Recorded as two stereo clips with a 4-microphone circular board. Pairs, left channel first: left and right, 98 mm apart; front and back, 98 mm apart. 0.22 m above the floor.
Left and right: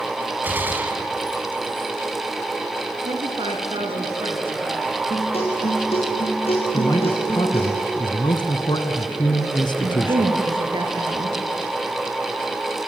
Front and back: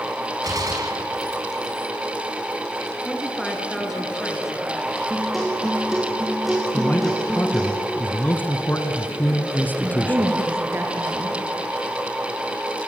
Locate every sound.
0.4 s a gunshot: 150° right, 1.5 m
3.0 s a woman speaking: 90° right, 3.5 m
5.1 s a guitar: 90° left, 4 m
6.7 s a man speaking: 65° left, 1.8 m
9.8 s a woman speaking: 115° right, 4.5 m